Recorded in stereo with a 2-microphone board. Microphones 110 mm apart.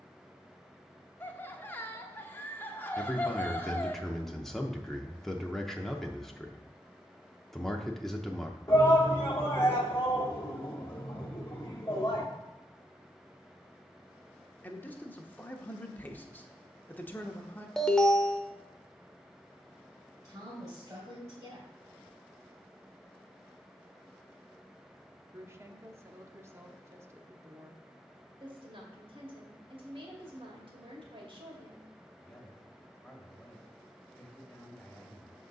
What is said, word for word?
Every buyer then determines in some degree the direction of industry. The market is a democracy. At a distance of five hundred paces, at the turn of the high... Tom was struggling to get up. Grushenka settled herself just at the door. This did not content him, and he made up his mind to learn to write shorthand. Get it. Martha, wait. Trace it down diagonally.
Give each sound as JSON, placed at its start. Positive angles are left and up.
{"t": 1.2, "sound": "laughter", "side_deg": 20, "distance_m": 0.8}
{"t": 3.0, "sound": "a man speaking", "side_deg": 0, "distance_m": 0.7}
{"t": 8.7, "sound": "a shout", "side_deg": 30, "distance_m": 1.3}
{"t": 14.6, "sound": "a man speaking", "side_deg": 15, "distance_m": 0.9}
{"t": 17.8, "sound": "an alarm", "side_deg": 5, "distance_m": 0.8}
{"t": 20.2, "sound": "a woman speaking", "side_deg": -30, "distance_m": 2.5}
{"t": 25.3, "sound": "a woman speaking", "side_deg": -25, "distance_m": 0.8}
{"t": 28.4, "sound": "a woman speaking", "side_deg": -60, "distance_m": 2.5}
{"t": 32.2, "sound": "a man speaking", "side_deg": 5, "distance_m": 2.0}